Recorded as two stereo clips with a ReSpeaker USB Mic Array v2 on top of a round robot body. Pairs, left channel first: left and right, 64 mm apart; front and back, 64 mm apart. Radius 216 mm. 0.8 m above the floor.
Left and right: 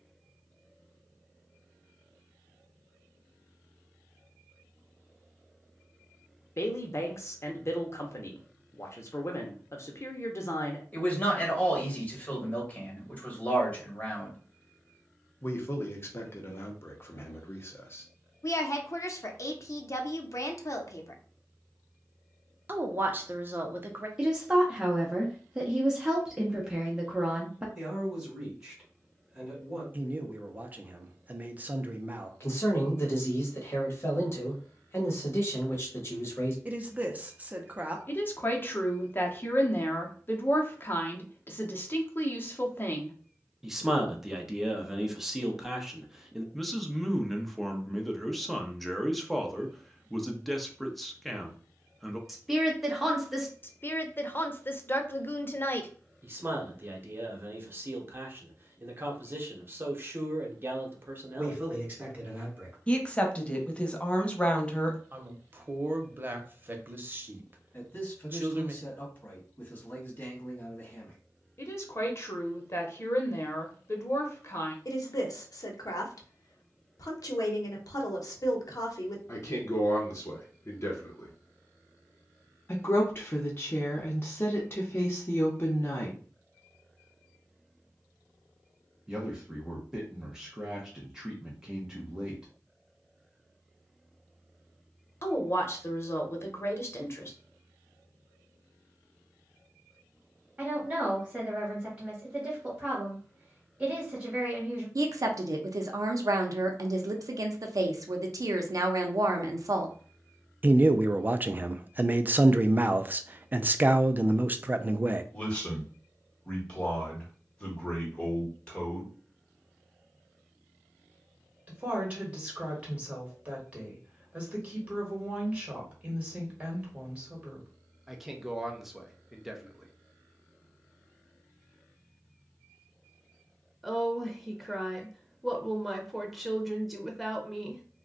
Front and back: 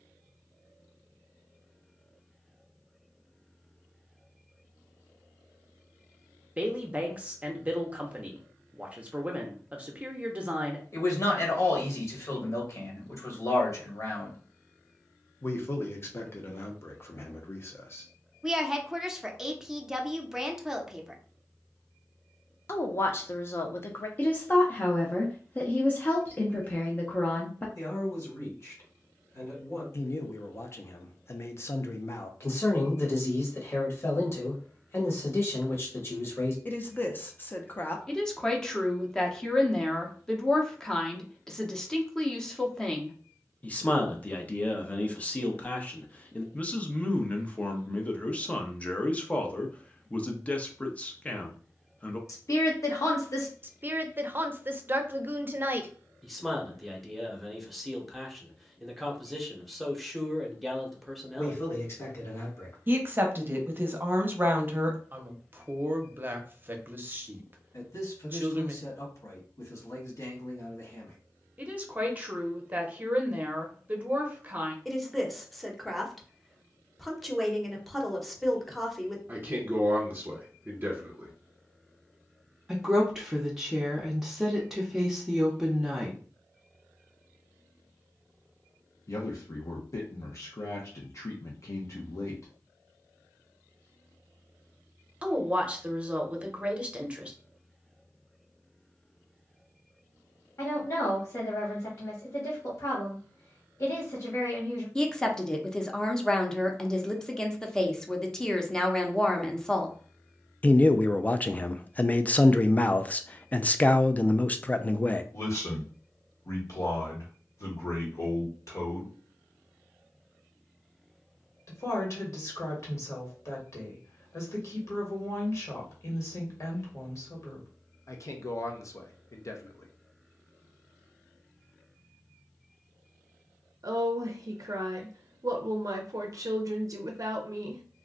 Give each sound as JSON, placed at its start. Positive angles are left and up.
{"t": 6.6, "sound": "a woman speaking", "azimuth_deg": 120, "distance_m": 0.7}
{"t": 10.9, "sound": "a man speaking", "azimuth_deg": 25, "distance_m": 1.7}
{"t": 15.4, "sound": "a man speaking", "azimuth_deg": 45, "distance_m": 0.8}
{"t": 18.4, "sound": "a woman speaking", "azimuth_deg": 100, "distance_m": 0.8}
{"t": 22.7, "sound": "a woman speaking", "azimuth_deg": -40, "distance_m": 0.8}
{"t": 24.2, "sound": "a woman speaking", "azimuth_deg": -25, "distance_m": 1.0}
{"t": 27.8, "sound": "a man speaking", "azimuth_deg": -15, "distance_m": 1.8}
{"t": 29.9, "sound": "a man speaking", "azimuth_deg": -35, "distance_m": 0.7}
{"t": 32.4, "sound": "a man speaking", "azimuth_deg": 45, "distance_m": 1.2}
{"t": 36.6, "sound": "a woman speaking", "azimuth_deg": -40, "distance_m": 0.9}
{"t": 38.1, "sound": "a woman speaking", "azimuth_deg": 75, "distance_m": 1.0}
{"t": 43.6, "sound": "a man speaking", "azimuth_deg": -15, "distance_m": 0.9}
{"t": 46.5, "sound": "a man speaking", "azimuth_deg": 5, "distance_m": 0.8}
{"t": 52.3, "sound": "a woman speaking", "azimuth_deg": -5, "distance_m": 1.2}
{"t": 53.6, "sound": "a woman speaking", "azimuth_deg": 135, "distance_m": 0.7}
{"t": 56.2, "sound": "a man speaking", "azimuth_deg": -90, "distance_m": 1.1}
{"t": 61.4, "sound": "a man speaking", "azimuth_deg": -35, "distance_m": 1.7}
{"t": 62.9, "sound": "a woman speaking", "azimuth_deg": 150, "distance_m": 0.9}
{"t": 65.1, "sound": "a woman speaking", "azimuth_deg": -135, "distance_m": 0.8}
{"t": 67.7, "sound": "a man speaking", "azimuth_deg": 30, "distance_m": 1.7}
{"t": 71.6, "sound": "a woman speaking", "azimuth_deg": 120, "distance_m": 0.9}
{"t": 74.8, "sound": "a woman speaking", "azimuth_deg": 90, "distance_m": 0.9}
{"t": 79.3, "sound": "a man speaking", "azimuth_deg": 130, "distance_m": 1.0}
{"t": 82.7, "sound": "a woman speaking", "azimuth_deg": 100, "distance_m": 0.8}
{"t": 89.1, "sound": "a man speaking", "azimuth_deg": -15, "distance_m": 0.9}
{"t": 95.2, "sound": "a woman speaking", "azimuth_deg": 115, "distance_m": 1.0}
{"t": 100.6, "sound": "a woman speaking", "azimuth_deg": -25, "distance_m": 1.3}
{"t": 105.0, "sound": "a woman speaking", "azimuth_deg": -80, "distance_m": 0.7}
{"t": 110.6, "sound": "a man speaking", "azimuth_deg": -50, "distance_m": 0.5}
{"t": 115.3, "sound": "a man speaking", "azimuth_deg": 20, "distance_m": 1.5}
{"t": 121.7, "sound": "a woman speaking", "azimuth_deg": -25, "distance_m": 1.5}
{"t": 128.1, "sound": "a man speaking", "azimuth_deg": -5, "distance_m": 0.8}
{"t": 133.8, "sound": "a woman speaking", "azimuth_deg": 180, "distance_m": 0.6}